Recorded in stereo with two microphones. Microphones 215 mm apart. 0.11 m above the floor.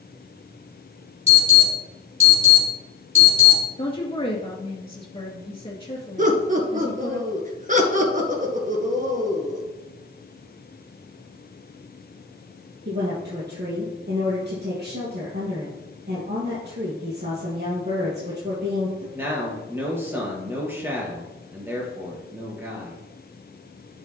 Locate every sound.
1.3 s an alarm: 70° right (ahead or behind), 4.5 m
3.8 s a woman speaking: 25° left (ahead or behind), 2 m
6.2 s laughter: 40° right (ahead or behind), 1.6 m
12.8 s a woman speaking: 55° right (ahead or behind), 2.5 m
19.1 s a man speaking: 10° right (ahead or behind), 2 m